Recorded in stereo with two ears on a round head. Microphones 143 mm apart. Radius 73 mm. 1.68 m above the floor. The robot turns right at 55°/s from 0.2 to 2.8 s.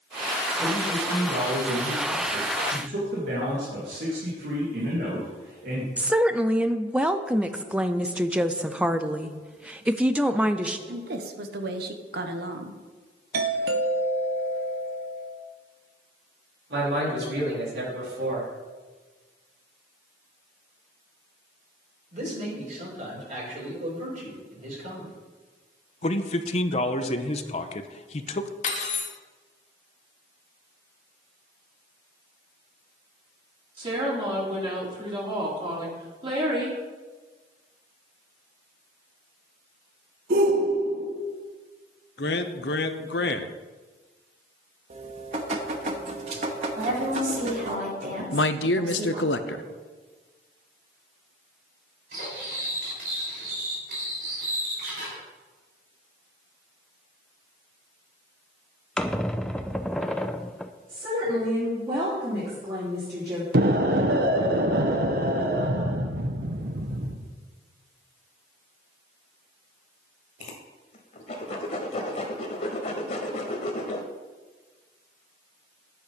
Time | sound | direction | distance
0.6 | a man speaking | straight behind | 3 m
6.0 | a woman speaking | 5° right (ahead or behind) | 0.5 m
10.9 | a woman speaking | 70° right (ahead or behind) | 1.2 m
13.3 | a doorbell | 70° right (ahead or behind) | 1.3 m
16.7 | a man speaking | 65° right (ahead or behind) | 4 m
22.1 | a man speaking | 50° right (ahead or behind) | 5 m
26.0 | a man speaking | 40° left (ahead or behind) | 0.8 m
28.6 | cutlery clinking | 50° left (ahead or behind) | 1.4 m
33.8 | a woman speaking | 30° right (ahead or behind) | 4 m
40.3 | a shout | 65° right (ahead or behind) | 1.2 m
42.2 | a man speaking | 65° left (ahead or behind) | 0.8 m
44.9 | dripping | 40° right (ahead or behind) | 1.2 m
46.8 | a woman speaking | 55° right (ahead or behind) | 4 m
48.3 | a man speaking | 85° left | 0.7 m
52.1 | cutlery clinking | 60° right (ahead or behind) | 4.5 m
59.0 | a squeak | 5° left (ahead or behind) | 0.5 m
60.9 | a woman speaking | 20° right (ahead or behind) | 3.5 m
63.5 | an explosion | 60° right (ahead or behind) | 0.9 m
70.4 | a whoosh | 40° left (ahead or behind) | 1.8 m